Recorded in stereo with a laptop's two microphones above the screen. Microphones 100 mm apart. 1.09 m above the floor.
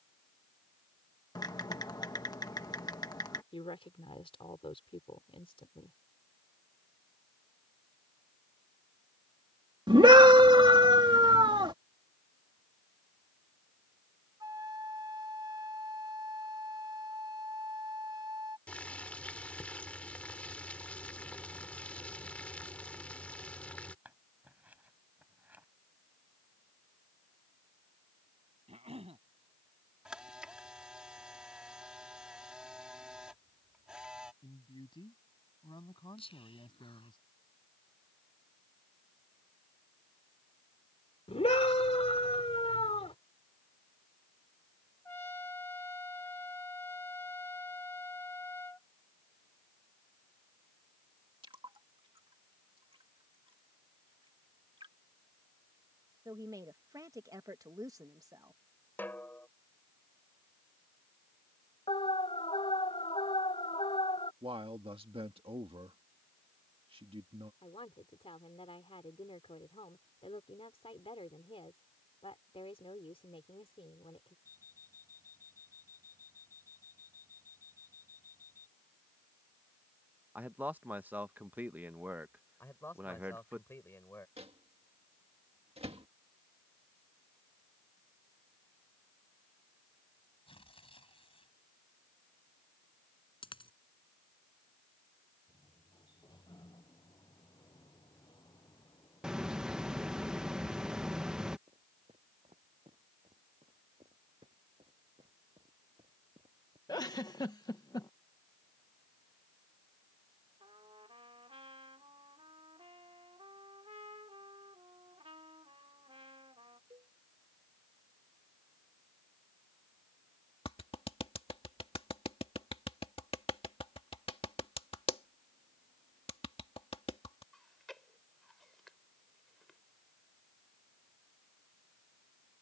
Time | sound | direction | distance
1.4 | typing on a keyboard | 40° left (ahead or behind) | ?
3.5 | a woman speaking | 65° left (ahead or behind) | ?
9.9 | a scream | 50° right (ahead or behind) | ?
14.4 | a flute | 40° right (ahead or behind) | ?
18.7 | boiling | 15° left (ahead or behind) | ?
24.1 | scissors | 15° right (ahead or behind) | ?
28.7 | a cough | 90° right | ?
30.1 | a camera shutter | 5° right (ahead or behind) | ?
34.4 | a man speaking | 50° left (ahead or behind) | ?
36.2 | whispering | 65° left (ahead or behind) | ?
41.3 | a scream | 85° left | ?
45.0 | a trumpet | 25° left (ahead or behind) | ?
51.4 | a splash | 60° right (ahead or behind) | ?
56.2 | a woman speaking | 35° right (ahead or behind) | ?
59.0 | a snare drum | 20° left (ahead or behind) | ?
61.9 | an alarm | 75° left (ahead or behind) | ?
64.4 | a man speaking | 65° right (ahead or behind) | ?
67.6 | a woman speaking | 70° left (ahead or behind) | ?
74.5 | an alarm clock | 20° left (ahead or behind) | ?
80.3 | a man speaking | 15° right (ahead or behind) | ?
82.6 | a man speaking | 25° left (ahead or behind) | ?
84.4 | a microwave | 80° right | ?
90.5 | tearing paper | 65° left (ahead or behind) | ?
93.4 | a dropped coin | 55° left (ahead or behind) | ?
95.5 | a sliding door | 45° left (ahead or behind) | ?
99.2 | a hiss | 5° right (ahead or behind) | ?
101.7 | footsteps | 85° right | ?
106.9 | a giggle | 40° left (ahead or behind) | ?
110.6 | a trumpet | 70° right (ahead or behind) | ?
116.9 | a cowbell | 85° right | ?
120.7 | a clap | 65° left (ahead or behind) | ?
127.5 | chewing | 5° left (ahead or behind) | ?